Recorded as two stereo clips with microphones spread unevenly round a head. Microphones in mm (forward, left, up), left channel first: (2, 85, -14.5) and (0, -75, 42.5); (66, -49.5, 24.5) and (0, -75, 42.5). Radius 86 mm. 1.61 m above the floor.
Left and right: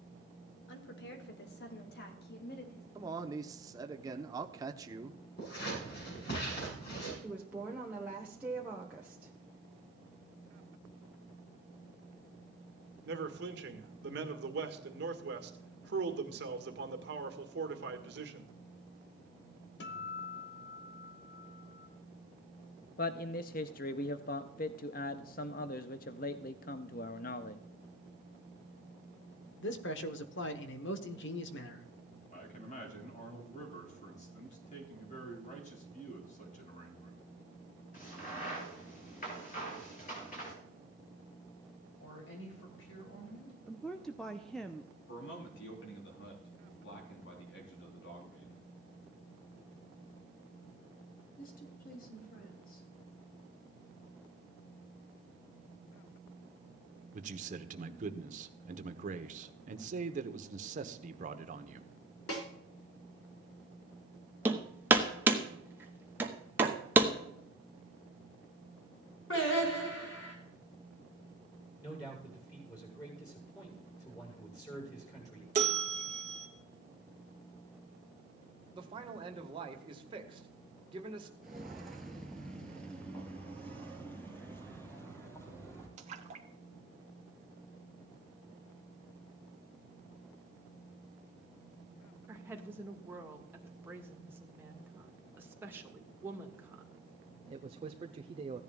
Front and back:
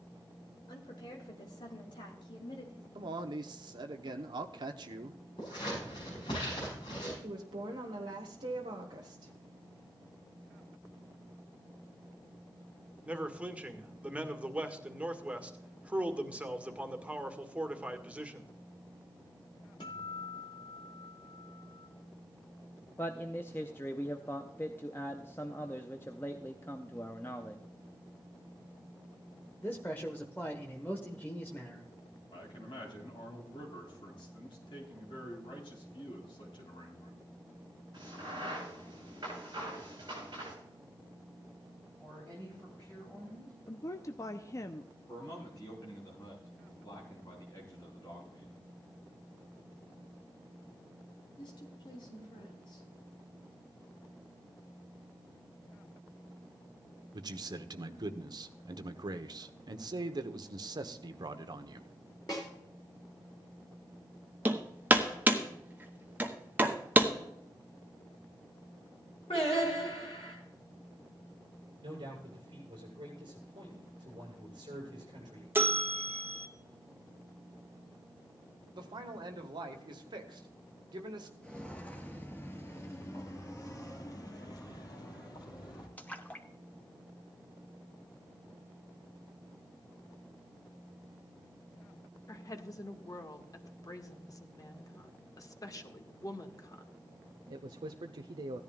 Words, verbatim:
Unprepared for this sudden attack, he admitted his... Come on, he said again, I'll catch you. He was born on the last day of August. Never flinching, the men of the west and northwest hurled themselves upon the powerful fortified position. But in this history we have thought fit to add some others which have lately come to our knowledge. This pressure was applied in a most ingenious manner. I can imagine Arnold Rivers, for instance, taking a very righteous view of such an arrangement. Or any for pure ornament? I'm going to buy him. For a moment, the opening of the lift was blackened by the exit of the dog breed. This took place in France. But you said it to my goodness and to my grace, and say that it was necessity brought it on you. No doubt the defeat was a great disappointment to one who had served his country. The final end of life is fixed, given us... Her head was in a whirl at the brazenness of mankind, especially womankind. It was whispered to Hideo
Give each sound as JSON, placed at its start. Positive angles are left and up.
{"t": 0.7, "sound": "a woman speaking", "azimuth_deg": 70, "distance_m": 1.8}
{"t": 3.0, "sound": "a man speaking", "azimuth_deg": -155, "distance_m": 0.9}
{"t": 5.4, "sound": "scissors", "azimuth_deg": 60, "distance_m": 7.0}
{"t": 7.2, "sound": "a woman speaking", "azimuth_deg": -175, "distance_m": 1.2}
{"t": 13.1, "sound": "a man speaking", "azimuth_deg": -90, "distance_m": 1.7}
{"t": 19.8, "sound": "a guitar", "azimuth_deg": 65, "distance_m": 1.0}
{"t": 23.0, "sound": "a man speaking", "azimuth_deg": 100, "distance_m": 0.5}
{"t": 29.6, "sound": "a man speaking", "azimuth_deg": 100, "distance_m": 1.1}
{"t": 32.3, "sound": "a man speaking", "azimuth_deg": 40, "distance_m": 3.5}
{"t": 37.9, "sound": "a crack", "azimuth_deg": 140, "distance_m": 6.0}
{"t": 42.0, "sound": "a woman speaking", "azimuth_deg": 100, "distance_m": 3.5}
{"t": 43.7, "sound": "a woman speaking", "azimuth_deg": -20, "distance_m": 0.6}
{"t": 45.1, "sound": "a man speaking", "azimuth_deg": 85, "distance_m": 4.0}
{"t": 51.4, "sound": "a woman speaking", "azimuth_deg": 50, "distance_m": 3.0}
{"t": 57.1, "sound": "a man speaking", "azimuth_deg": -135, "distance_m": 1.0}
{"t": 62.3, "sound": "a snare drum", "azimuth_deg": 95, "distance_m": 3.0}
{"t": 64.5, "sound": "hammering", "azimuth_deg": -130, "distance_m": 1.0}
{"t": 69.3, "sound": "singing", "azimuth_deg": 70, "distance_m": 3.5}
{"t": 71.8, "sound": "a man speaking", "azimuth_deg": 160, "distance_m": 6.0}
{"t": 75.5, "sound": "a bell", "azimuth_deg": -110, "distance_m": 1.2}
{"t": 78.7, "sound": "a man speaking", "azimuth_deg": -150, "distance_m": 1.6}
{"t": 81.4, "sound": "footsteps", "azimuth_deg": -80, "distance_m": 1.7}
{"t": 86.0, "sound": "a splash", "azimuth_deg": -50, "distance_m": 1.4}
{"t": 92.3, "sound": "a woman speaking", "azimuth_deg": -20, "distance_m": 1.7}
{"t": 97.5, "sound": "a man speaking", "azimuth_deg": -155, "distance_m": 0.7}